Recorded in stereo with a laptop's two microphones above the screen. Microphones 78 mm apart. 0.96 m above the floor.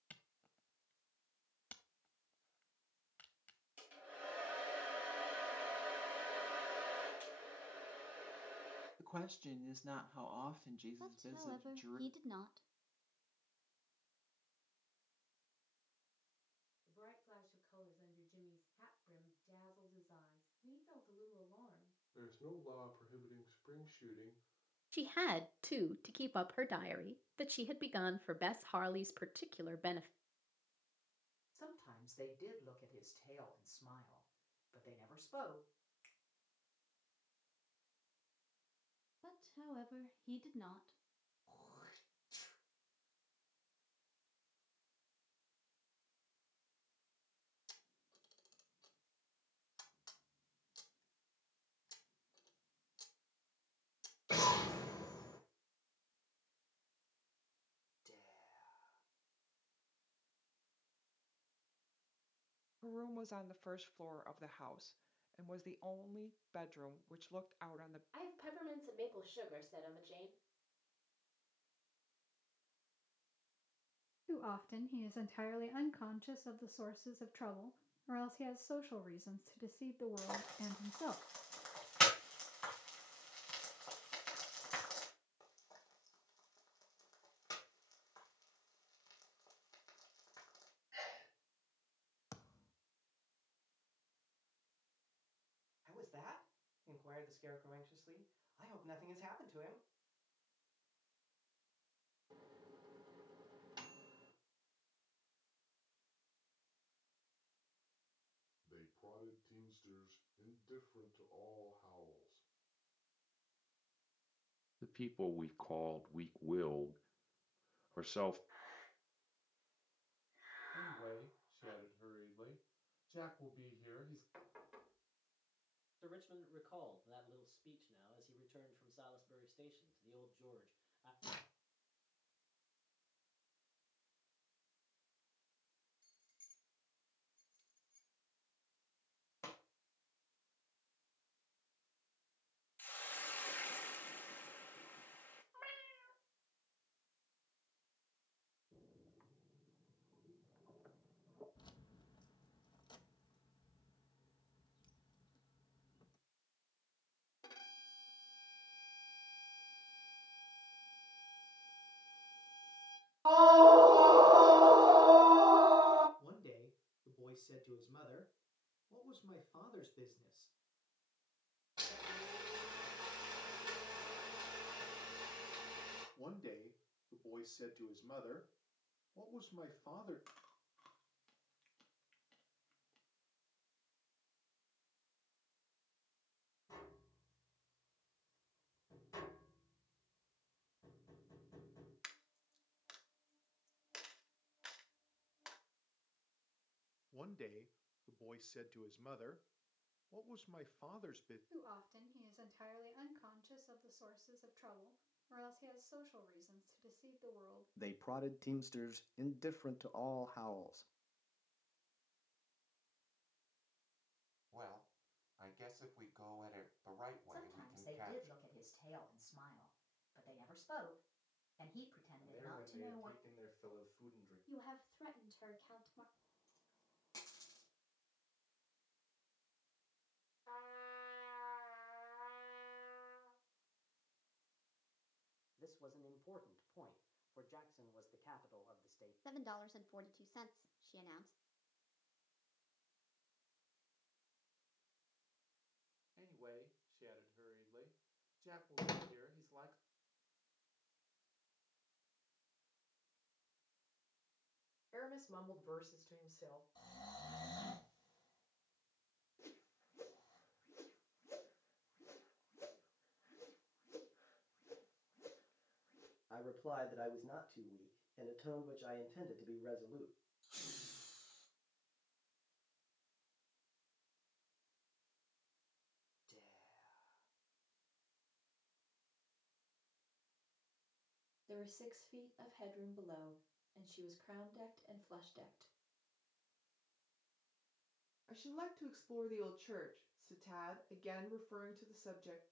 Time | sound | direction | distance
0.1 | a camera shutter | 20° left (ahead or behind) | 1.0 m
3.8 | a hair dryer | 20° right (ahead or behind) | 3 m
9.0 | a woman speaking | 20° right (ahead or behind) | 1.0 m
11.0 | a woman speaking | 65° right (ahead or behind) | 0.7 m
16.9 | a woman speaking | 45° left (ahead or behind) | 4.5 m
22.1 | a man speaking | 70° left (ahead or behind) | 3.5 m
24.9 | a woman speaking | 25° right (ahead or behind) | 0.6 m
31.6 | a woman speaking | 35° left (ahead or behind) | 3 m
36.0 | a finger snap | 30° left (ahead or behind) | 1.9 m
39.2 | a woman speaking | 10° left (ahead or behind) | 0.7 m
41.5 | throat clearing | 65° left (ahead or behind) | 1.8 m
47.7 | a camera shutter | 60° left (ahead or behind) | 1.0 m
54.3 | an explosion | 60° left (ahead or behind) | 1.2 m
58.0 | whispering | 55° left (ahead or behind) | 1.5 m
62.8 | a woman speaking | 5° left (ahead or behind) | 0.5 m
68.1 | a woman speaking | 35° right (ahead or behind) | 3.5 m
74.3 | a woman speaking | 30° left (ahead or behind) | 0.6 m
80.2 | frying | 10° left (ahead or behind) | 3 m
85.4 | frying | 55° left (ahead or behind) | 2.0 m
90.9 | a sneeze | 45° right (ahead or behind) | 1.9 m
92.3 | a thud | 45° left (ahead or behind) | 0.5 m
95.8 | a man speaking | 50° right (ahead or behind) | 3 m
102.3 | a microwave | 70° right (ahead or behind) | 1.4 m
108.6 | a man speaking | 75° left (ahead or behind) | 3.5 m
114.8 | a man speaking | 10° left (ahead or behind) | 0.5 m
118.5 | breathing | 40° right (ahead or behind) | 2 m
120.7 | a man speaking | 80° left | 4 m
124.3 | knocking | 10° right (ahead or behind) | 3 m
126.0 | a man speaking | 10° right (ahead or behind) | 2.5 m
131.2 | a crack | 80° left | 4.5 m
136.0 | keys jangling | 80° right | 1.6 m
139.4 | a pop | 40° left (ahead or behind) | 2.5 m
142.8 | a hiss | 25° left (ahead or behind) | 0.8 m
145.5 | a cat meowing | 20° right (ahead or behind) | 1.7 m
148.7 | a splash | 10° right (ahead or behind) | 1.0 m
151.6 | keys jangling | 70° left (ahead or behind) | 0.7 m
157.4 | a violin | 60° left (ahead or behind) | 0.7 m
163.2 | a scream | 60° right (ahead or behind) | 0.5 m
166.2 | a man speaking | 75° left (ahead or behind) | 3 m
171.8 | a blender | 65° right (ahead or behind) | 3 m
176.2 | a man speaking | 65° left (ahead or behind) | 2 m
180.3 | chewing | 5° left (ahead or behind) | 1.3 m
186.7 | tapping | 45° left (ahead or behind) | 6 m
192.0 | a dropped coin | 5° right (ahead or behind) | 0.7 m
197.1 | a man speaking | 10° left (ahead or behind) | 0.6 m
201.5 | a woman speaking | 55° right (ahead or behind) | 2.5 m
207.8 | a man speaking | 40° left (ahead or behind) | 0.7 m
214.5 | a man speaking | 60° right (ahead or behind) | 2.5 m
217.3 | a woman speaking | 40° left (ahead or behind) | 5.5 m
222.2 | a man speaking | 50° left (ahead or behind) | 3 m
224.5 | a woman speaking | 75° left (ahead or behind) | 3 m
226.1 | a dropped coin | 50° left (ahead or behind) | 4.5 m
230.5 | a trumpet | 55° left (ahead or behind) | 5 m
235.6 | a man speaking | 45° left (ahead or behind) | 1.5 m
239.2 | a woman speaking | 55° left (ahead or behind) | 0.9 m
246.2 | a man speaking | 55° right (ahead or behind) | 1.9 m
248.8 | a door slam | 60° left (ahead or behind) | 0.6 m
254.9 | a woman speaking | 30° left (ahead or behind) | 4.5 m
256.8 | snoring | 65° left (ahead or behind) | 5 m
259.4 | a whoosh | 35° left (ahead or behind) | 0.7 m
266.3 | a man speaking | 20° left (ahead or behind) | 1.8 m
270.4 | laughter | centre (ahead or behind) | 2.5 m
276.3 | whispering | 85° left | 3.5 m
281.5 | a woman speaking | 50° right (ahead or behind) | 3 m
288.3 | a woman speaking | centre (ahead or behind) | 1.3 m